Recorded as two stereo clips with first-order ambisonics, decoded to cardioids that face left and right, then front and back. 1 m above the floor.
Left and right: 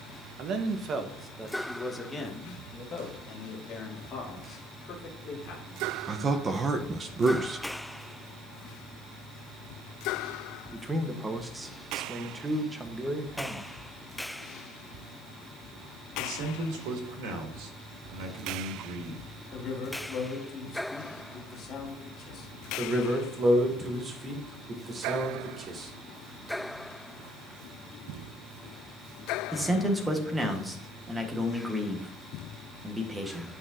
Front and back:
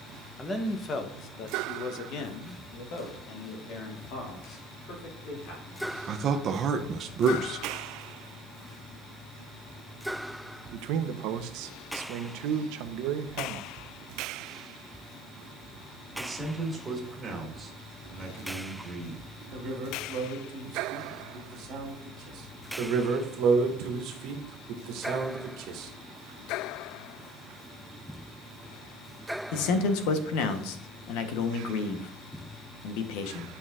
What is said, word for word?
And then felt that he was again without any apparent cause, perfectly happy. I thought the heart must burst. Between the posts swing two Chunduri panel. The sentence was pronounced, and I can only grieve. The river flowed to his feet with the sound of a kiss. The river flowed to his feet with the sound of a kiss. The sentence was pronounced, and I could only grieve and be patient.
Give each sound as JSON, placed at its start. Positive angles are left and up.
{"t": 0.4, "sound": "a man speaking", "azimuth_deg": -75, "distance_m": 0.8}
{"t": 6.1, "sound": "a man speaking", "azimuth_deg": -145, "distance_m": 0.5}
{"t": 10.7, "sound": "a man speaking", "azimuth_deg": -170, "distance_m": 0.8}
{"t": 16.2, "sound": "a man speaking", "azimuth_deg": -100, "distance_m": 2.0}
{"t": 19.5, "sound": "a man speaking", "azimuth_deg": 135, "distance_m": 2.0}
{"t": 22.8, "sound": "a man speaking", "azimuth_deg": -150, "distance_m": 1.6}
{"t": 29.5, "sound": "a man speaking", "azimuth_deg": -10, "distance_m": 1.1}